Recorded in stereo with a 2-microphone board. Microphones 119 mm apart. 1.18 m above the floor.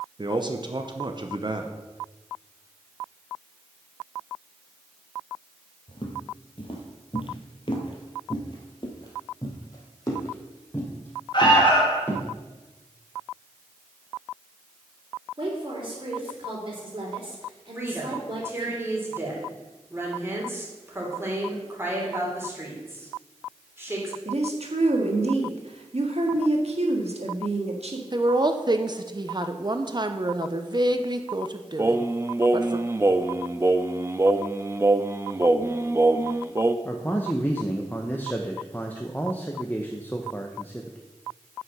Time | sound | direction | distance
0.2 | a man speaking | 40° right (ahead or behind) | 0.8 m
5.9 | footsteps | 40° left (ahead or behind) | 2.0 m
11.3 | an alarm | 40° left (ahead or behind) | 2 m
15.4 | a woman speaking | 45° right (ahead or behind) | 4 m
17.8 | a woman speaking | 20° right (ahead or behind) | 3 m
24.2 | a woman speaking | 60° right (ahead or behind) | 1.7 m
28.1 | a woman speaking | 40° right (ahead or behind) | 0.8 m
31.8 | singing | 20° right (ahead or behind) | 0.6 m
36.9 | a man speaking | 15° left (ahead or behind) | 0.8 m